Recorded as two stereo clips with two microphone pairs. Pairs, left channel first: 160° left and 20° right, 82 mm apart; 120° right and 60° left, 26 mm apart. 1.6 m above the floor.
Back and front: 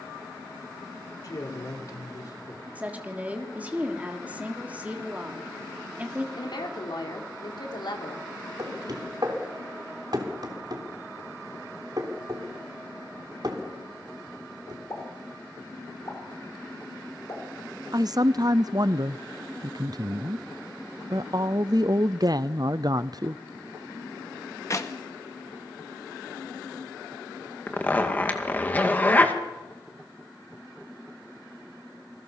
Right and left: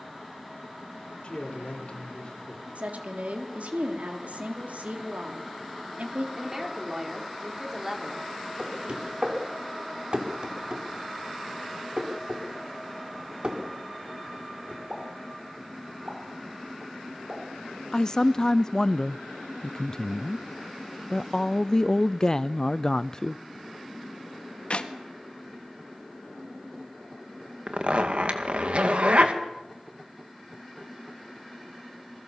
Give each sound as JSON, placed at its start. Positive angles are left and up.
{"t": 1.2, "sound": "a man speaking", "azimuth_deg": -160, "distance_m": 4.0}
{"t": 2.8, "sound": "a woman speaking", "azimuth_deg": 50, "distance_m": 3.0}
{"t": 6.3, "sound": "a woman speaking", "azimuth_deg": 135, "distance_m": 4.0}
{"t": 8.6, "sound": "knocking", "azimuth_deg": 15, "distance_m": 3.5}
{"t": 14.9, "sound": "a pop", "azimuth_deg": 110, "distance_m": 5.5}
{"t": 17.9, "sound": "a man speaking", "azimuth_deg": -55, "distance_m": 0.5}
{"t": 24.7, "sound": "a clap", "azimuth_deg": -155, "distance_m": 1.8}
{"t": 27.7, "sound": "a zipper", "azimuth_deg": 90, "distance_m": 2.0}